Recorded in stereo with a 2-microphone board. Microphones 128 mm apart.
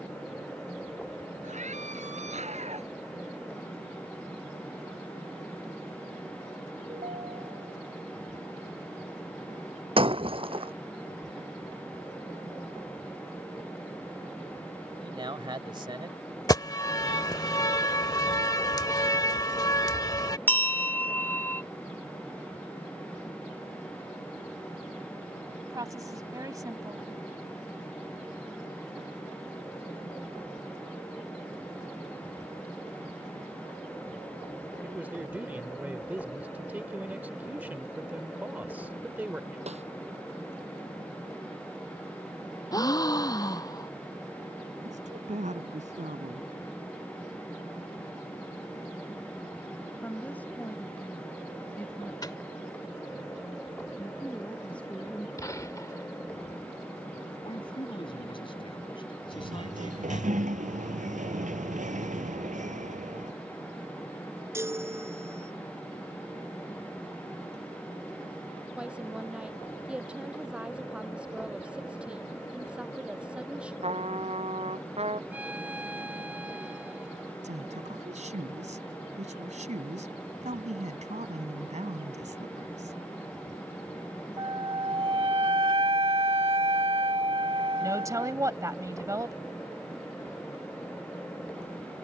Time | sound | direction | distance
1.4 | a scream | 70° right (ahead or behind) | ?
6.9 | a ringtone | 80° right | ?
10.0 | breaking glass | 45° right (ahead or behind) | ?
15.0 | a man speaking | 40° right (ahead or behind) | ?
16.5 | an alarm | 30° left (ahead or behind) | ?
20.5 | a bell | 15° left (ahead or behind) | ?
25.6 | a woman speaking | 30° right (ahead or behind) | ?
34.8 | a man speaking | 15° right (ahead or behind) | ?
39.7 | a snare drum | 60° right (ahead or behind) | ?
42.7 | a gasp | 30° left (ahead or behind) | ?
44.9 | a woman speaking | 70° right (ahead or behind) | ?
50.0 | a woman speaking | 15° left (ahead or behind) | ?
52.2 | a microwave | 30° left (ahead or behind) | ?
54.0 | a woman speaking | 10° left (ahead or behind) | ?
55.4 | a gunshot | 25° left (ahead or behind) | ?
57.4 | a man speaking | 45° left (ahead or behind) | ?
59.3 | a sliding door | 90° right | ?
64.5 | a chime | 20° right (ahead or behind) | ?
68.8 | a woman speaking | 10° right (ahead or behind) | ?
73.8 | a trumpet | 55° right (ahead or behind) | ?
75.3 | a violin | 10° right (ahead or behind) | ?
77.4 | a woman speaking | 70° right (ahead or behind) | ?
84.4 | a flute | 45° right (ahead or behind) | ?
87.8 | a woman speaking | 25° right (ahead or behind) | ?